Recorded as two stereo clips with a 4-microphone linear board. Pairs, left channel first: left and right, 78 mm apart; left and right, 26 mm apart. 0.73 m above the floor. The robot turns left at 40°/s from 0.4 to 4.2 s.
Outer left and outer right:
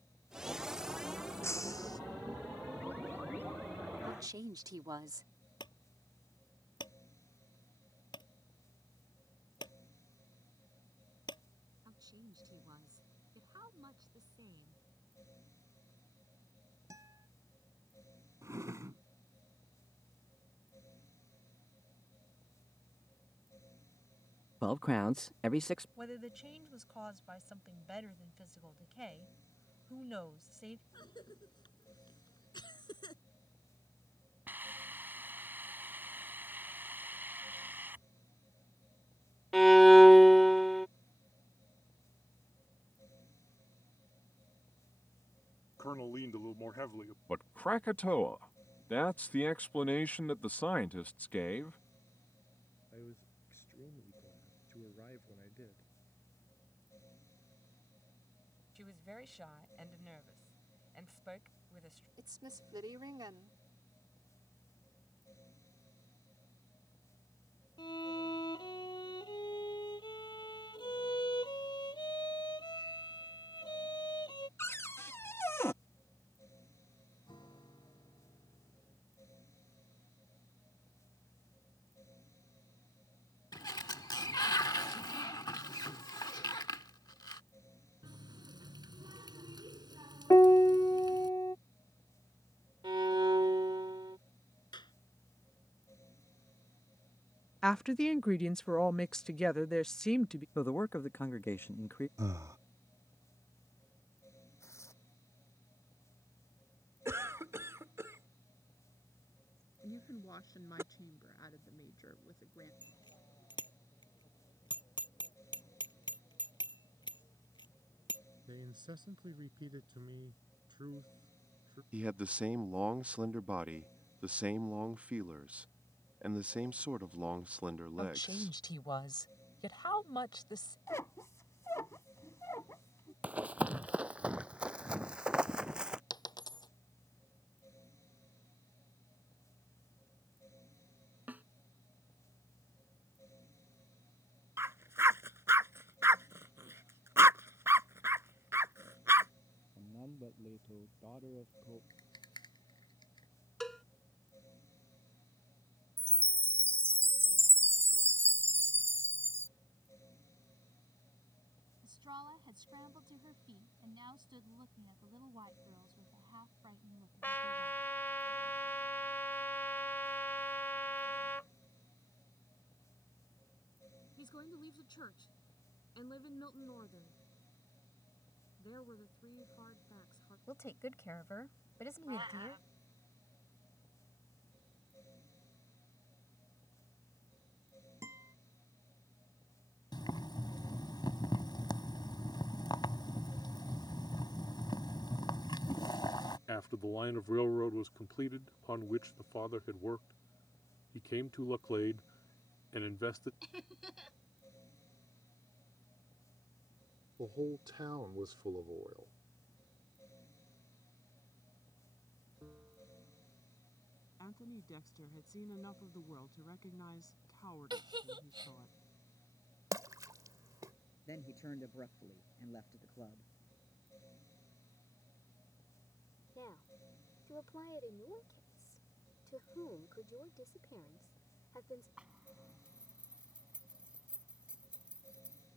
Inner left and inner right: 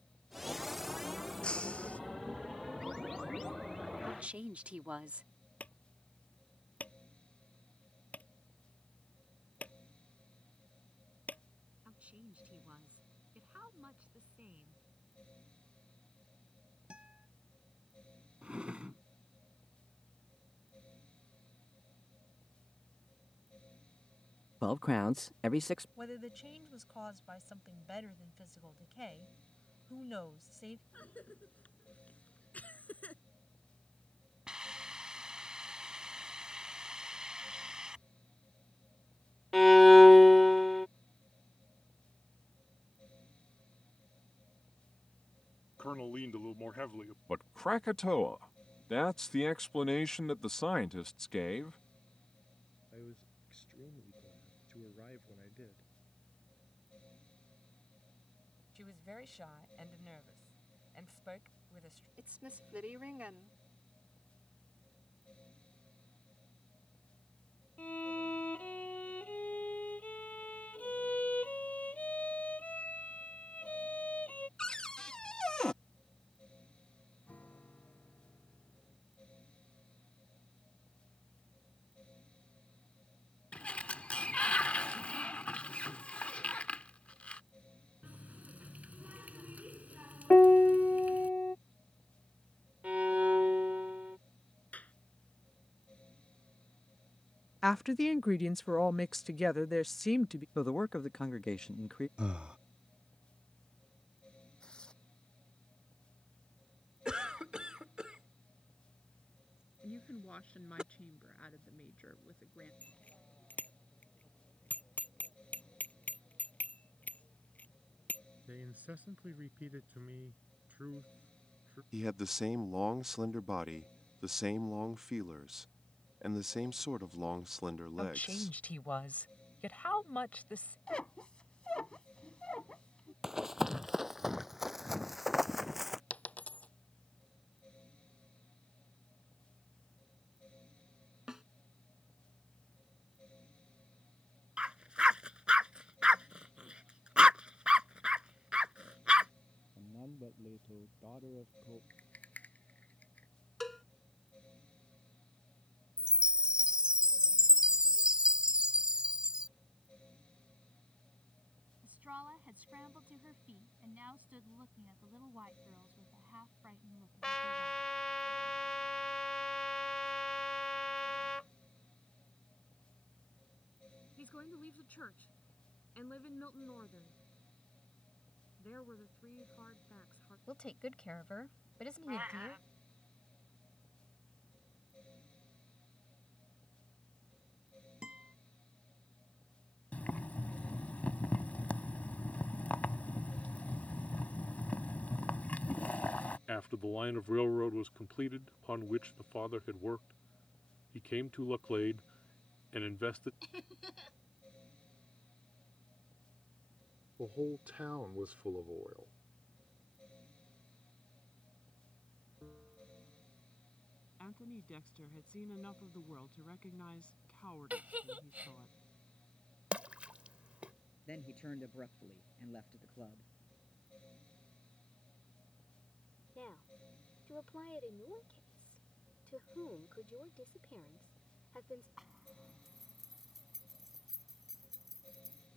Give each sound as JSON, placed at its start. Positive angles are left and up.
{"t": 1.4, "sound": "breaking glass", "side_deg": 35}
{"t": 4.1, "sound": "a woman speaking", "side_deg": -55}
{"t": 5.6, "sound": "a clunk", "side_deg": 80}
{"t": 11.8, "sound": "a woman speaking", "side_deg": -60}
{"t": 16.9, "sound": "a guitar", "side_deg": -45}
{"t": 18.4, "sound": "a drawer", "side_deg": -45}
{"t": 24.6, "sound": "a man speaking", "side_deg": 10}
{"t": 26.0, "sound": "a woman speaking", "side_deg": -5}
{"t": 30.9, "sound": "a cough", "side_deg": 75}
{"t": 34.5, "sound": "a hiss", "side_deg": -25}
{"t": 39.5, "sound": "a violin", "side_deg": 5}
{"t": 45.8, "sound": "a man speaking", "side_deg": 50}
{"t": 47.3, "sound": "a man speaking", "side_deg": 20}
{"t": 52.9, "sound": "a man speaking", "side_deg": 35}
{"t": 58.8, "sound": "a woman speaking", "side_deg": 0}
{"t": 62.2, "sound": "a woman speaking", "side_deg": -65}
{"t": 67.8, "sound": "a violin", "side_deg": 75}
{"t": 74.6, "sound": "a cupboard door", "side_deg": 30}
{"t": 77.3, "sound": "a guitar", "side_deg": 80}
{"t": 83.5, "sound": "a sliding door", "side_deg": 60}
{"t": 88.0, "sound": "a running tap", "side_deg": -70}
{"t": 90.3, "sound": "a piano", "side_deg": 45}
{"t": 92.8, "sound": "a violin", "side_deg": -75}
{"t": 94.7, "sound": "a clap", "side_deg": 80}
{"t": 97.6, "sound": "a woman speaking", "side_deg": 10}
{"t": 100.5, "sound": "a man speaking", "side_deg": 30}
{"t": 102.2, "sound": "breathing", "side_deg": -45}
{"t": 104.6, "sound": "tearing paper", "side_deg": 40}
{"t": 107.0, "sound": "a cough", "side_deg": -40}
{"t": 109.8, "sound": "a woman speaking", "side_deg": 55}
{"t": 112.8, "sound": "a bicycle bell", "side_deg": 85}
{"t": 118.5, "sound": "a man speaking", "side_deg": -80}
{"t": 121.9, "sound": "a man speaking", "side_deg": -20}
{"t": 128.0, "sound": "a woman speaking", "side_deg": 75}
{"t": 130.9, "sound": "a squeak", "side_deg": 45}
{"t": 133.2, "sound": "running footsteps", "side_deg": -20}
{"t": 136.1, "sound": "a dropped coin", "side_deg": 70}
{"t": 141.3, "sound": "a snare drum", "side_deg": -25}
{"t": 144.6, "sound": "a dog barking", "side_deg": -35}
{"t": 149.8, "sound": "a man speaking", "side_deg": 5}
{"t": 151.9, "sound": "a rattle", "side_deg": 80}
{"t": 153.6, "sound": "a cowbell", "side_deg": 5}
{"t": 156.0, "sound": "a chime", "side_deg": -35}
{"t": 161.8, "sound": "a woman speaking", "side_deg": -85}
{"t": 167.2, "sound": "a trumpet", "side_deg": 25}
{"t": 174.2, "sound": "a woman speaking", "side_deg": 80}
{"t": 180.5, "sound": "a woman speaking", "side_deg": 40}
{"t": 182.1, "sound": "a cat meowing", "side_deg": -85}
{"t": 188.0, "sound": "a guitar", "side_deg": -40}
{"t": 189.9, "sound": "boiling", "side_deg": 75}
{"t": 196.5, "sound": "a man speaking", "side_deg": 55}
{"t": 203.4, "sound": "laughter", "side_deg": -5}
{"t": 207.2, "sound": "a man speaking", "side_deg": -75}
{"t": 212.4, "sound": "a bell", "side_deg": -20}
{"t": 214.2, "sound": "a woman speaking", "side_deg": 50}
{"t": 217.7, "sound": "a giggle", "side_deg": -80}
{"t": 219.7, "sound": "a splash", "side_deg": -50}
{"t": 221.1, "sound": "a man speaking", "side_deg": 45}
{"t": 226.3, "sound": "a woman speaking", "side_deg": 50}
{"t": 232.0, "sound": "a zipper", "side_deg": -15}